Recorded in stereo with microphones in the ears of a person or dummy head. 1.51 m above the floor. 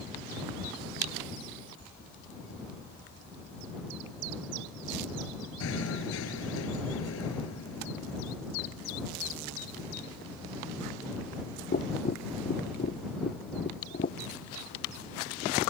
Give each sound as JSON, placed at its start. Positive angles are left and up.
{"t": 5.6, "sound": "knocking", "side_deg": 75}
{"t": 11.7, "sound": "tapping", "side_deg": 40}